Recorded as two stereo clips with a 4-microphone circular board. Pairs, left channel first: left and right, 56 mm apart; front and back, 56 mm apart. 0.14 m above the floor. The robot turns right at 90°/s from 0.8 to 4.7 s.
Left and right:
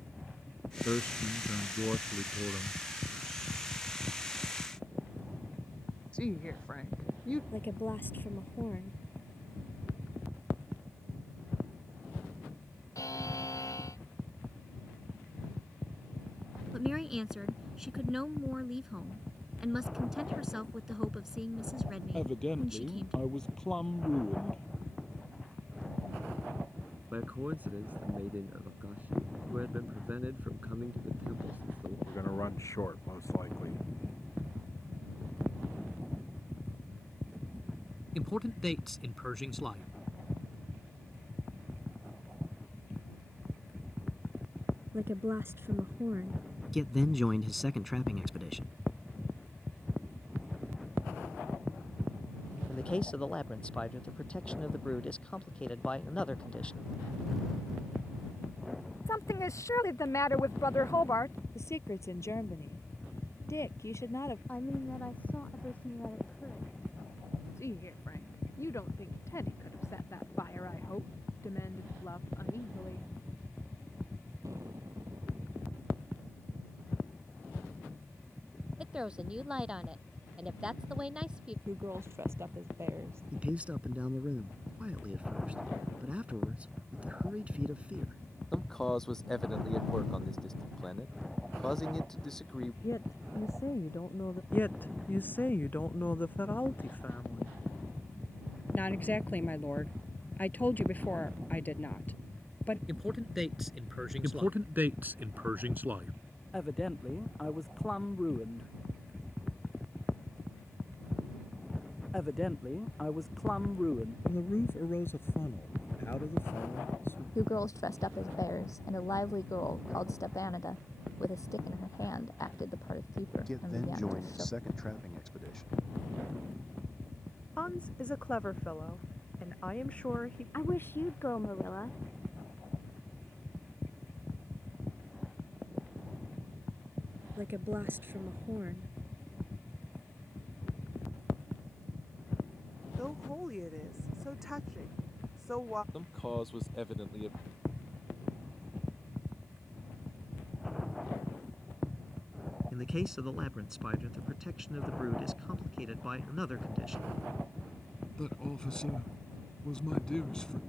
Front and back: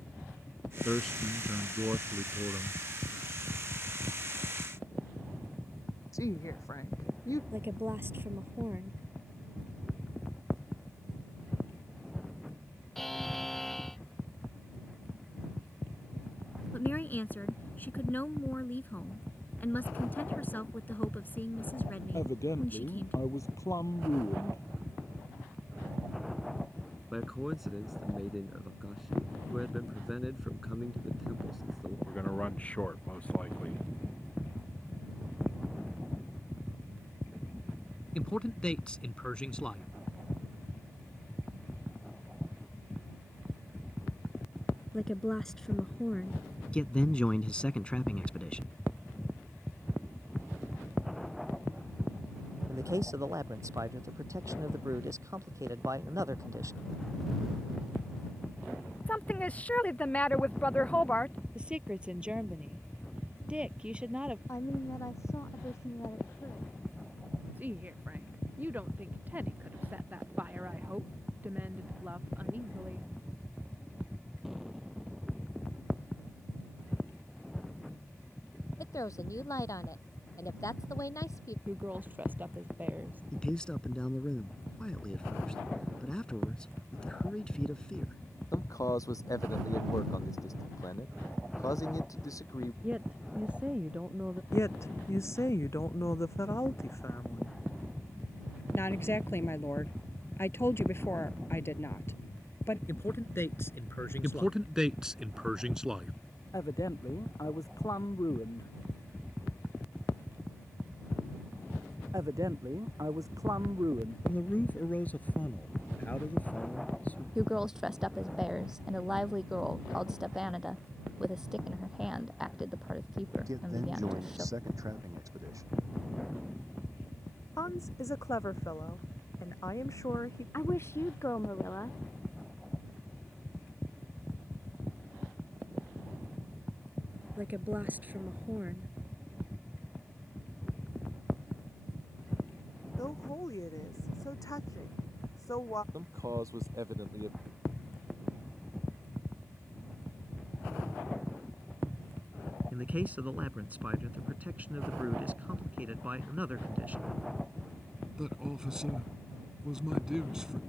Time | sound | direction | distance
0.8 | a man speaking | 65° left | ?
6.1 | a woman speaking | 20° left | ?
7.5 | a woman speaking | 140° left | ?
12.9 | a buzzer | 85° left | ?
16.7 | a woman speaking | 15° right | ?
22.1 | a man speaking | 10° left | ?
27.1 | a man speaking | 95° right | ?
32.1 | a man speaking | 65° left | ?
38.1 | a man speaking | 15° left | ?
44.9 | a woman speaking | 80° right | ?
46.7 | a man speaking | 5° right | ?
52.7 | a man speaking | 160° left | ?
59.1 | a woman speaking | 65° left | ?
61.5 | a woman speaking | 110° left | ?
64.5 | a woman speaking | 30° left | ?
67.5 | a woman speaking | 120° left | ?
74.5 | an explosion | 95° right | ?
78.8 | a woman speaking | 15° right | ?
81.7 | a woman speaking | 125° right | ?
83.3 | a man speaking | 55° right | ?
88.5 | a man speaking | 10° left | ?
92.8 | a woman speaking | 110° left | ?
94.5 | a woman speaking | 35° left | ?
98.7 | a woman speaking | 35° left | ?
102.9 | a man speaking | 5° right | ?
104.2 | a man speaking | 110° right | ?
106.5 | a man speaking | 5° left | ?
112.1 | a man speaking | straight behind | ?
114.2 | a man speaking | 55° left | ?
117.3 | a woman speaking | 100° left | ?
123.5 | a man speaking | 170° left | ?
127.6 | a woman speaking | 20° left | ?
130.5 | a woman speaking | 40° left | ?
137.4 | a woman speaking | 130° right | ?
143.0 | a woman speaking | 5° right | ?
145.9 | a man speaking | 175° left | ?
152.7 | a man speaking | 165° right | ?
158.2 | a man speaking | 130° left | ?